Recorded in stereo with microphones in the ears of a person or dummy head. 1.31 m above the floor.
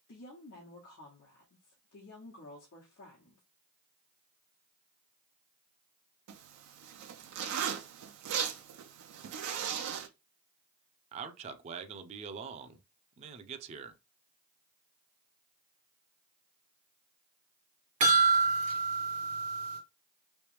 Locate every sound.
0.1 s a woman speaking: 60° left (ahead or behind), 1.1 m
6.3 s a zipper: 65° right (ahead or behind), 0.6 m
11.1 s a man speaking: 35° right (ahead or behind), 0.5 m
18.0 s a chime: 40° right (ahead or behind), 2.5 m